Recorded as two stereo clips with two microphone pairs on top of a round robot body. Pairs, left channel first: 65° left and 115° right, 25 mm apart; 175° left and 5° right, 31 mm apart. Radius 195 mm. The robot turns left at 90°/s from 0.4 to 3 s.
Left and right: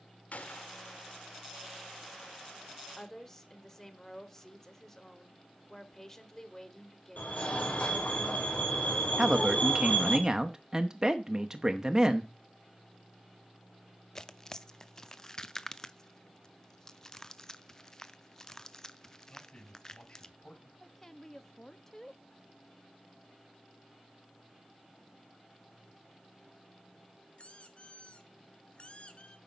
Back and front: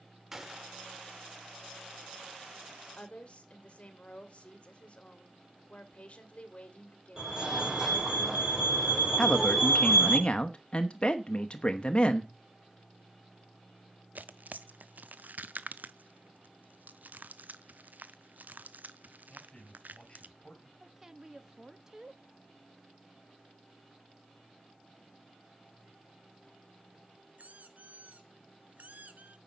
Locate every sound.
0.3 s a gunshot: 75° left, 1.2 m; by 0.9 s 30° left, 1.2 m
3.0 s a woman speaking: 135° left, 2 m; by 7.8 s 130° left, 2 m
7.2 s a fire alarm: 55° left, 4.5 m
9.2 s a man speaking: 170° right, 1.2 m
14.2 s tearing paper: straight ahead, 0.7 m
19.3 s a man speaking: 110° left, 4 m
20.8 s a woman speaking: 40° left, 1.1 m
27.4 s a squeak: 25° left, 1.1 m